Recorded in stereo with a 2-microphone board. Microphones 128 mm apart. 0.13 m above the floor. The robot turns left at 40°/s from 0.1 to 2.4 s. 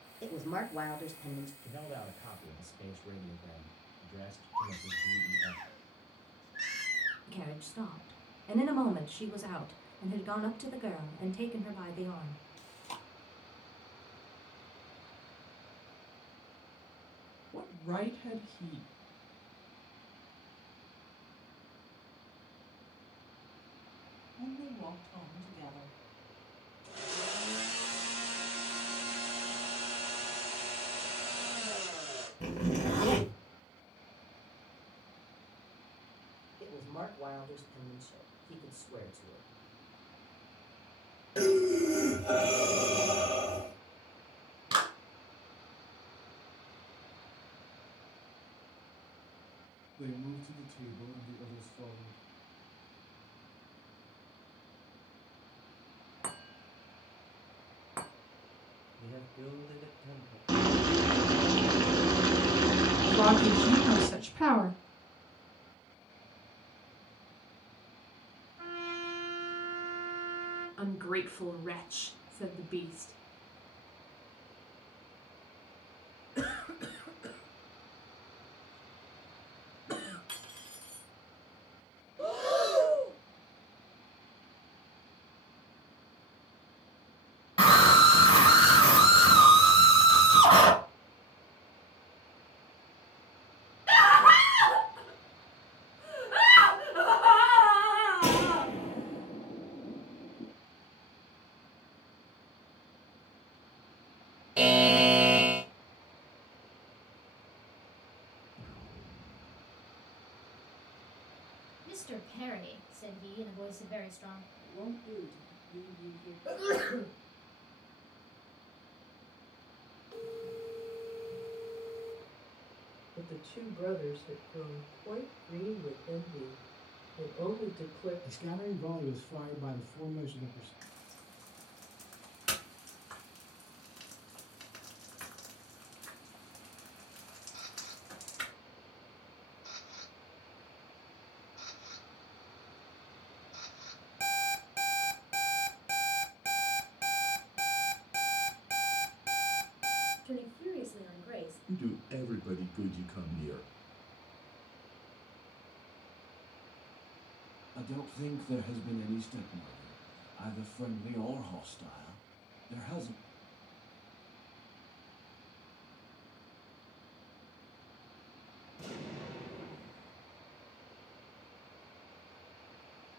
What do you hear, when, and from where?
0.2 s a woman speaking: 175° right, 1.9 m; by 1.5 s 130° left, 1.9 m
1.6 s a man speaking: 165° left, 2.5 m; by 5.5 s 135° left, 2.5 m
4.5 s a baby crying: centre (ahead or behind), 1.7 m
7.3 s a woman speaking: 20° left (ahead or behind), 1.1 m
12.6 s chewing: 75° left (ahead or behind), 0.6 m
17.5 s a woman speaking: 35° left (ahead or behind), 1.3 m
24.4 s a woman speaking: 55° left (ahead or behind), 2.5 m
26.8 s a blender: 50° left (ahead or behind), 2.5 m
32.4 s a zipper: 85° left, 1.7 m
36.6 s a woman speaking: 45° left (ahead or behind), 2 m
41.4 s breathing: 50° left (ahead or behind), 2.5 m
44.7 s a clap: 35° right (ahead or behind), 1.5 m
50.0 s a man speaking: 40° left (ahead or behind), 2.5 m
56.2 s a chime: 20° right (ahead or behind), 1.1 m
59.0 s a man speaking: 30° right (ahead or behind), 1.2 m
60.5 s boiling: 35° right (ahead or behind), 0.6 m
63.1 s a woman speaking: centre (ahead or behind), 1.2 m
68.6 s a trumpet: 25° right (ahead or behind), 1.5 m
70.8 s a woman speaking: 20° left (ahead or behind), 1.2 m
76.3 s a cough: 25° left (ahead or behind), 1.2 m
80.3 s cutlery clinking: 45° right (ahead or behind), 0.8 m
82.2 s breathing: centre (ahead or behind), 0.6 m
87.6 s a scream: 45° left (ahead or behind), 2 m
93.9 s a scream: 15° left (ahead or behind), 1.1 m
98.2 s a gunshot: 65° left (ahead or behind), 0.5 m
104.6 s a buzzer: 10° right (ahead or behind), 0.6 m
108.6 s an explosion: 25° left (ahead or behind), 0.9 m
111.8 s a woman speaking: 25° left (ahead or behind), 2.5 m
114.6 s a woman speaking: 45° left (ahead or behind), 1.8 m
116.5 s a sneeze: centre (ahead or behind), 1.8 m
120.1 s a phone ringing: 20° right (ahead or behind), 0.9 m
123.2 s a woman speaking: 5° left (ahead or behind), 2 m
128.2 s a man speaking: 30° left (ahead or behind), 1.7 m
130.8 s frying: centre (ahead or behind), 1.7 m
137.5 s a camera shutter: 75° left (ahead or behind), 1.6 m
144.2 s an alarm clock: 15° left (ahead or behind), 0.9 m
150.2 s a woman speaking: 20° right (ahead or behind), 1.4 m
151.7 s a man speaking: 20° right (ahead or behind), 1.1 m
157.8 s a man speaking: 45° left (ahead or behind), 1.8 m
168.7 s an explosion: centre (ahead or behind), 1.9 m